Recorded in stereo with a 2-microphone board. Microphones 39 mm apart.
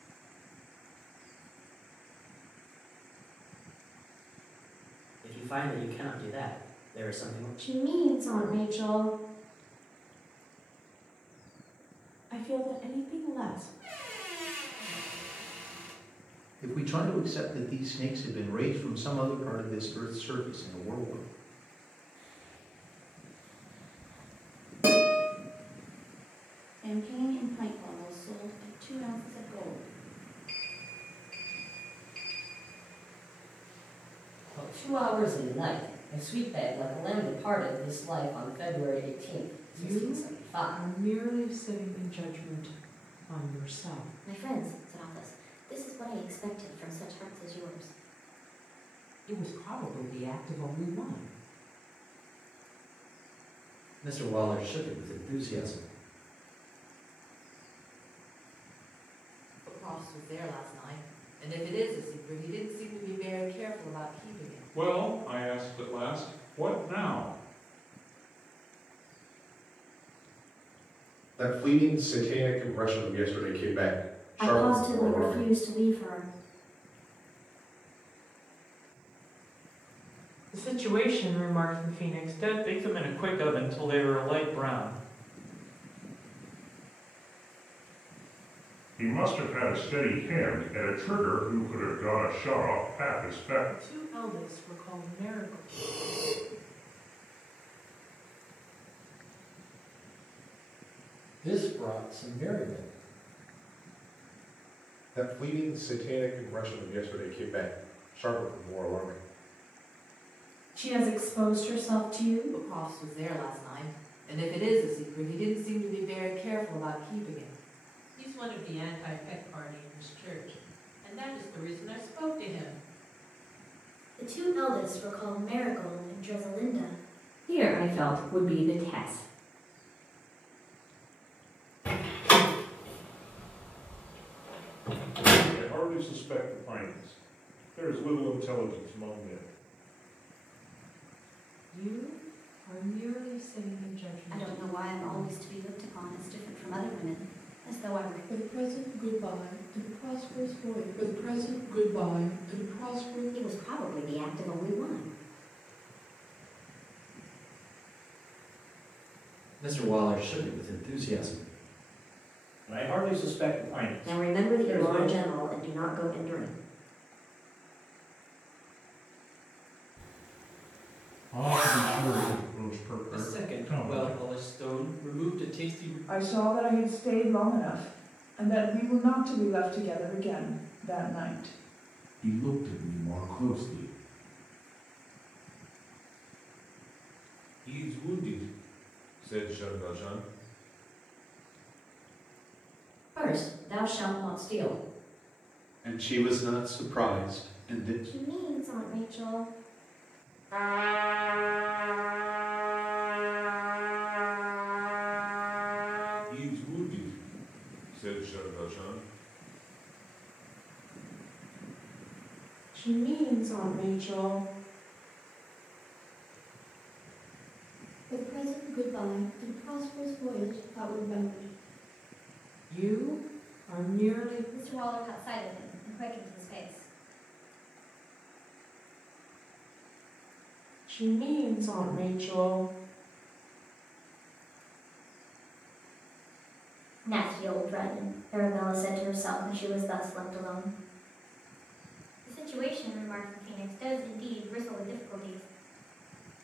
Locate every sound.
5.2 s a man speaking: centre (ahead or behind), 1.0 m
7.6 s a woman speaking: centre (ahead or behind), 1.0 m
12.3 s a woman speaking: 20° right (ahead or behind), 1.3 m
13.8 s a squeak: 65° right (ahead or behind), 1.8 m
16.6 s a man speaking: 20° right (ahead or behind), 0.9 m
22.1 s whispering: 30° right (ahead or behind), 1.5 m
24.8 s a guitar: 65° right (ahead or behind), 0.8 m
26.8 s a woman speaking: 20° right (ahead or behind), 1.3 m
30.5 s a sliding door: 5° left (ahead or behind), 1.2 m
34.5 s a man speaking: 25° right (ahead or behind), 1.7 m
39.8 s a woman speaking: 15° left (ahead or behind), 1.5 m
44.2 s a woman speaking: 20° left (ahead or behind), 0.9 m
49.3 s a woman speaking: 30° left (ahead or behind), 1.5 m
54.0 s a man speaking: 20° right (ahead or behind), 1.0 m
59.7 s a woman speaking: 30° right (ahead or behind), 0.9 m
64.7 s a man speaking: 15° right (ahead or behind), 1.3 m
71.4 s a man speaking: 45° right (ahead or behind), 1.4 m
74.4 s a woman speaking: 30° left (ahead or behind), 1.1 m
80.5 s a woman speaking: 10° left (ahead or behind), 0.9 m
82.7 s a man speaking: 15° left (ahead or behind), 1.0 m
89.0 s a man speaking: 5° right (ahead or behind), 1.8 m
93.7 s a woman speaking: 25° left (ahead or behind), 0.9 m
95.7 s breathing: 25° left (ahead or behind), 1.5 m
101.4 s a man speaking: 15° right (ahead or behind), 1.8 m
105.2 s a man speaking: 25° left (ahead or behind), 1.2 m
110.8 s a woman speaking: 40° right (ahead or behind), 1.8 m
112.5 s a woman speaking: 45° right (ahead or behind), 1.3 m
118.2 s a woman speaking: 55° right (ahead or behind), 1.8 m
124.2 s a woman speaking: 20° right (ahead or behind), 2.0 m
127.5 s a woman speaking: 50° right (ahead or behind), 1.4 m
131.8 s a door slam: 35° left (ahead or behind), 0.7 m
135.5 s a man speaking: 35° left (ahead or behind), 0.9 m
141.7 s a woman speaking: 30° left (ahead or behind), 1.2 m
144.3 s a woman speaking: 10° right (ahead or behind), 1.1 m
148.3 s a woman speaking: 20° left (ahead or behind), 1.5 m
151.0 s a woman speaking: 20° right (ahead or behind), 1.3 m
153.3 s a woman speaking: 10° right (ahead or behind), 1.0 m
159.6 s a man speaking: 30° right (ahead or behind), 1.4 m
162.7 s a man speaking: 55° right (ahead or behind), 1.6 m
164.1 s a woman speaking: 20° left (ahead or behind), 0.9 m
170.0 s a zipper: 35° right (ahead or behind), 1.4 m
171.3 s a man speaking: 45° left (ahead or behind), 1.2 m
173.1 s a man speaking: 5° right (ahead or behind), 1.0 m
176.1 s a woman speaking: 30° left (ahead or behind), 0.9 m
182.2 s a man speaking: 15° right (ahead or behind), 1.7 m
187.7 s a man speaking: 20° left (ahead or behind), 1.0 m
193.2 s a woman speaking: 60° right (ahead or behind), 1.8 m
195.8 s a man speaking: 10° right (ahead or behind), 1.3 m
198.0 s a woman speaking: 10° right (ahead or behind), 1.2 m
200.5 s a trumpet: 60° right (ahead or behind), 1.1 m
206.3 s a man speaking: 25° left (ahead or behind), 0.8 m
212.7 s a woman speaking: 20° right (ahead or behind), 1.5 m
218.1 s a woman speaking: 10° left (ahead or behind), 1.4 m
222.7 s a woman speaking: 45° right (ahead or behind), 1.2 m
224.5 s a woman speaking: 35° left (ahead or behind), 1.0 m
230.9 s a woman speaking: 35° right (ahead or behind), 1.0 m
237.1 s a woman speaking: 45° right (ahead or behind), 1.4 m
242.3 s a woman speaking: 5° right (ahead or behind), 1.4 m